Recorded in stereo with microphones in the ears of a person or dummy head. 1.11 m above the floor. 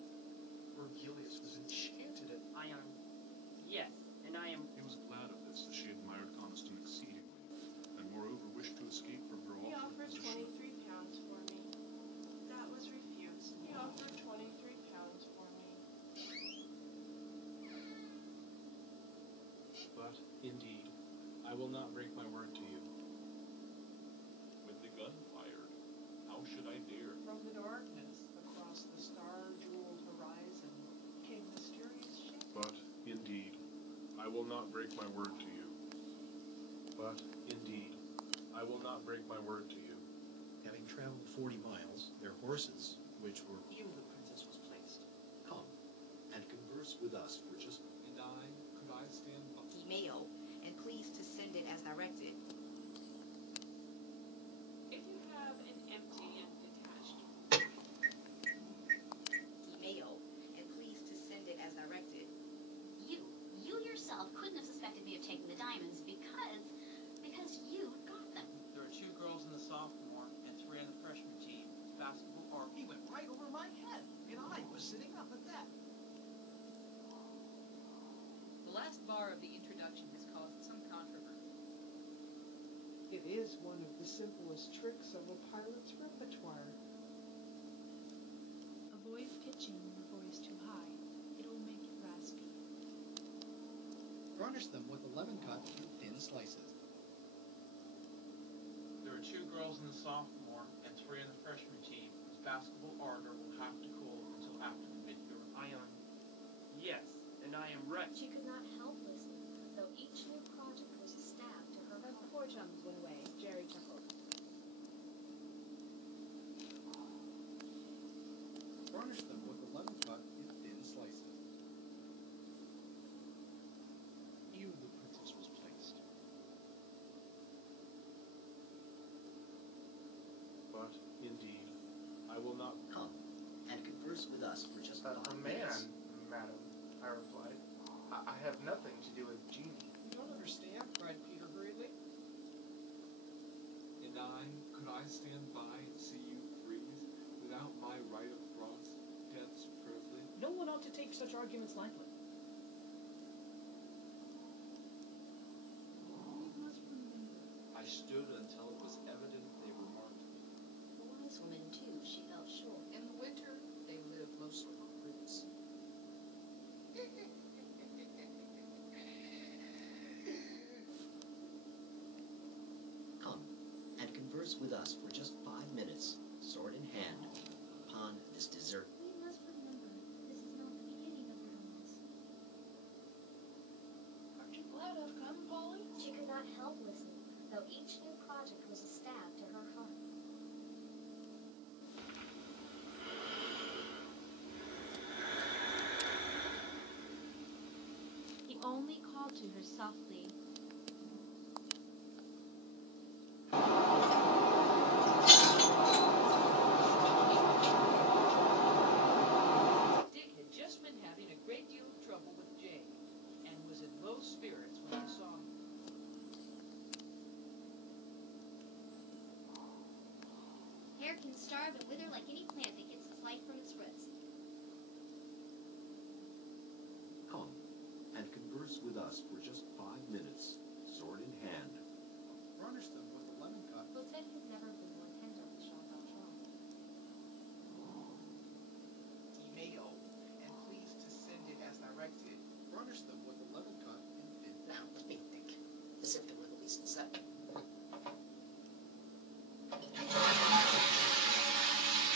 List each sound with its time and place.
0.8 s a man speaking: 70° left (ahead or behind), 1.1 m
2.5 s a man speaking: 10° right (ahead or behind), 1.7 m
4.8 s a man speaking: 55° right (ahead or behind), 0.8 m
9.6 s a woman speaking: 50° right (ahead or behind), 1.3 m
13.6 s a woman speaking: 35° left (ahead or behind), 1.0 m
16.1 s a squeak: 50° left (ahead or behind), 1.4 m
19.9 s a man speaking: 25° right (ahead or behind), 1.1 m
24.6 s a man speaking: centre (ahead or behind), 0.9 m
27.2 s a woman speaking: 5° right (ahead or behind), 1.6 m
32.5 s a man speaking: 10° left (ahead or behind), 0.7 m
37.0 s a man speaking: 25° right (ahead or behind), 0.9 m
40.6 s a man speaking: 40° right (ahead or behind), 0.5 m
43.7 s a man speaking: 20° left (ahead or behind), 1.0 m
45.5 s a man speaking: 50° right (ahead or behind), 1.1 m
48.0 s a man speaking: 60° right (ahead or behind), 0.8 m
49.7 s a woman speaking: 70° left (ahead or behind), 0.6 m
54.9 s a woman speaking: 55° right (ahead or behind), 1.5 m
57.5 s an alarm: 65° right (ahead or behind), 0.8 m
59.6 s a woman speaking: 40° left (ahead or behind), 0.8 m
63.0 s a woman speaking: 5° right (ahead or behind), 1.7 m
68.7 s a woman speaking: 80° left, 0.7 m
72.8 s a man speaking: centre (ahead or behind), 0.6 m
78.7 s a woman speaking: 45° left (ahead or behind), 0.5 m
83.1 s a woman speaking: 25° left (ahead or behind), 0.6 m
88.9 s a woman speaking: centre (ahead or behind), 0.5 m
94.4 s a man speaking: 45° right (ahead or behind), 0.5 m
99.0 s a woman speaking: 20° right (ahead or behind), 1.4 m
105.5 s a man speaking: 45° right (ahead or behind), 0.8 m
108.2 s a woman speaking: 55° right (ahead or behind), 1.1 m
112.0 s a woman speaking: 10° left (ahead or behind), 0.6 m
118.9 s a man speaking: 35° right (ahead or behind), 0.7 m
124.5 s a man speaking: 40° right (ahead or behind), 0.5 m
130.7 s a man speaking: 15° left (ahead or behind), 0.6 m
132.9 s a man speaking: 65° left (ahead or behind), 1.0 m
135.0 s a man speaking: 15° right (ahead or behind), 0.7 m
140.0 s a man speaking: 30° right (ahead or behind), 1.4 m
144.0 s a man speaking: 60° right (ahead or behind), 1.7 m
150.4 s a man speaking: 30° left (ahead or behind), 0.5 m
156.3 s a woman speaking: 35° right (ahead or behind), 0.6 m
157.7 s a man speaking: 80° right, 1.4 m
161.0 s a woman speaking: 60° left (ahead or behind), 0.9 m
162.9 s a woman speaking: 20° right (ahead or behind), 1.4 m
166.9 s laughter: 5° right (ahead or behind), 1.4 m
173.2 s a man speaking: 55° right (ahead or behind), 1.0 m
178.9 s a woman speaking: 60° right (ahead or behind), 1.3 m
184.4 s a woman speaking: 30° right (ahead or behind), 1.2 m
186.0 s a woman speaking: 65° right (ahead or behind), 1.2 m
192.0 s breathing: 25° right (ahead or behind), 0.8 m
198.5 s a woman speaking: centre (ahead or behind), 0.5 m
203.5 s breaking glass: 35° left (ahead or behind), 0.8 m
210.1 s a woman speaking: 35° right (ahead or behind), 1.3 m
214.9 s a snare drum: 15° right (ahead or behind), 0.8 m
221.0 s a woman speaking: 40° left (ahead or behind), 0.8 m
227.3 s a man speaking: 10° left (ahead or behind), 0.7 m
232.6 s a man speaking: 75° right (ahead or behind), 1.1 m
233.9 s a woman speaking: 80° right, 1.4 m
239.3 s a woman speaking: 50° right (ahead or behind), 1.5 m
242.7 s a man speaking: 65° right (ahead or behind), 1.3 m
244.7 s a man speaking: 70° right (ahead or behind), 1.3 m
247.1 s a toilet flushing: 20° right (ahead or behind), 0.7 m